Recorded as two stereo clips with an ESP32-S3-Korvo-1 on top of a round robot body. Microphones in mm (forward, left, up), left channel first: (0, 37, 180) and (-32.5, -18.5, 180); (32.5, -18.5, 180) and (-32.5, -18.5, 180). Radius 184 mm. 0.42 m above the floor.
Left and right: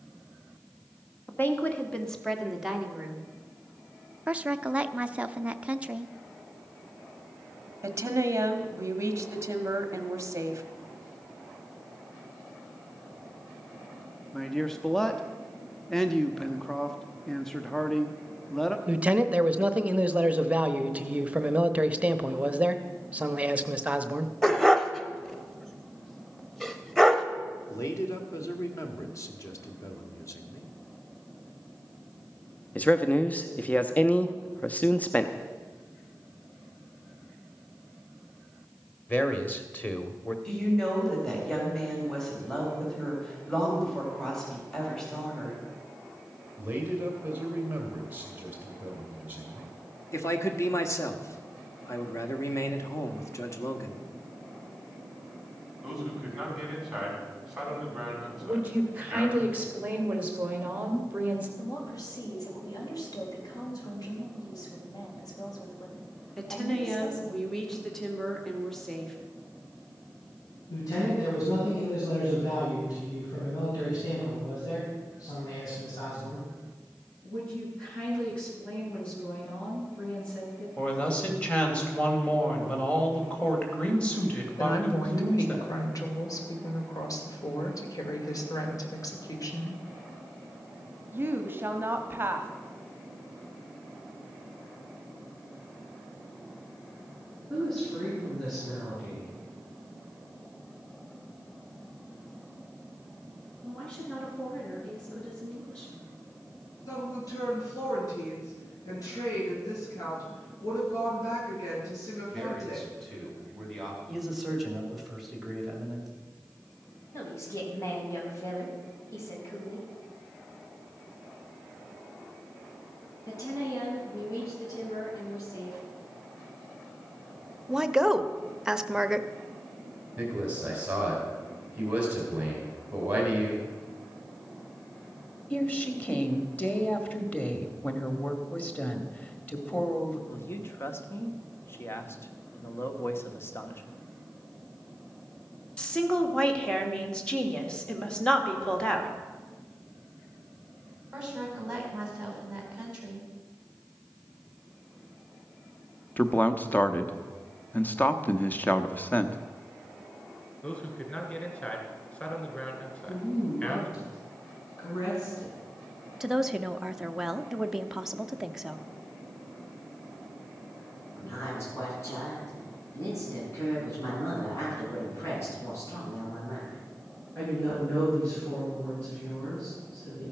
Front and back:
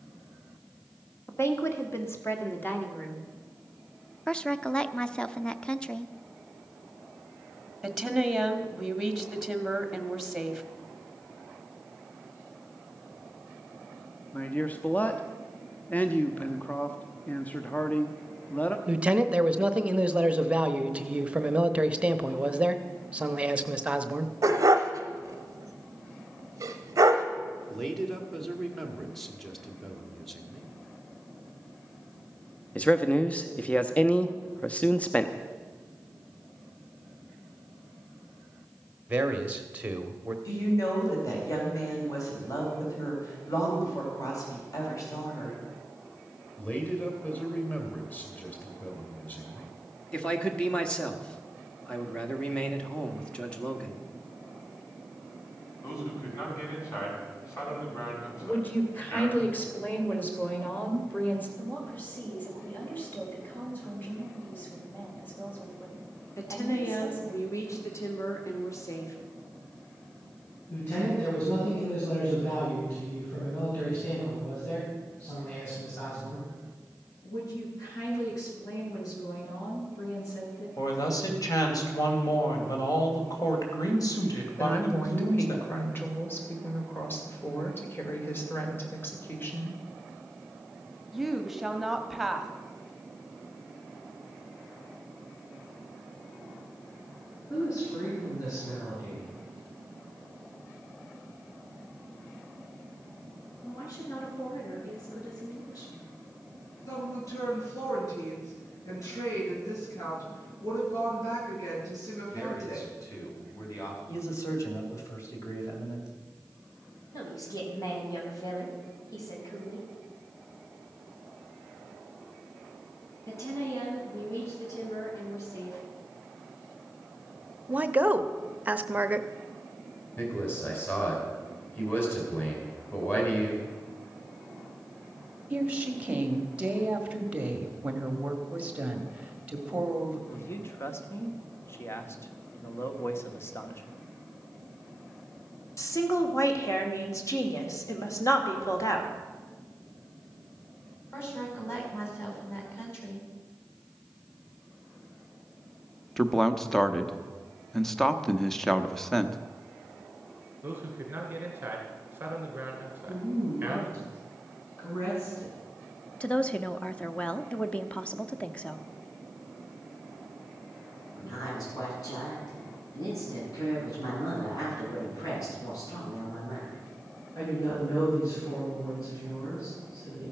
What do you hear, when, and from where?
1.3 s a woman speaking: 20° left, 1.9 m; by 3.3 s 60° right, 2 m
4.3 s a woman speaking: 65° right, 0.8 m
7.8 s a woman speaking: 90° right, 1.2 m
14.3 s a man speaking: 20° right, 0.9 m
18.9 s a man speaking: 145° right, 1.0 m
24.4 s a dog barking: 145° left, 0.8 m
27.7 s a man speaking: 85° left, 1.8 m
32.8 s a man speaking: 35° left, 0.8 m
39.1 s a man speaking: 115° left, 1.7 m
40.5 s a woman speaking: 20° right, 3.5 m
46.6 s a man speaking: 60° right, 2.5 m
50.1 s a man speaking: 70° left, 1.5 m
55.8 s a man speaking: 35° right, 5.5 m
58.4 s a woman speaking: 60° right, 2.5 m
61.6 s a woman speaking: 60° left, 4.5 m
66.4 s a woman speaking: 25° right, 2.0 m
70.7 s a man speaking: 40° left, 5 m
77.2 s a woman speaking: 15° right, 7.5 m
80.8 s a man speaking: 10° right, 2.5 m
84.6 s a woman speaking: 55° left, 2.5 m
91.1 s a woman speaking: 95° right, 1.3 m
97.5 s a woman speaking: 15° right, 6.5 m
103.6 s a woman speaking: 15° right, 7.5 m
106.9 s a woman speaking: 30° left, 7.5 m
112.3 s a man speaking: 25° right, 4.5 m
114.1 s a man speaking: 35° right, 3 m
117.1 s a woman speaking: 15° left, 4 m
123.3 s a woman speaking: 35° left, 7.5 m
127.7 s a woman speaking: 170° left, 0.9 m
130.2 s a man speaking: 55° right, 3.5 m
135.5 s a woman speaking: 115° left, 1.9 m
140.3 s a man speaking: 25° left, 1.5 m
145.8 s a woman speaking: 15° right, 2 m
151.1 s a woman speaking: 45° right, 4 m
156.2 s a man speaking: 80° left, 1.0 m
160.6 s a man speaking: 125° left, 2.5 m
163.1 s a woman speaking: 50° left, 7 m
166.2 s a woman speaking: 45° right, 0.9 m
171.1 s a woman speaking: 15° left, 7 m
177.3 s a woman speaking: 5° left, 7.5 m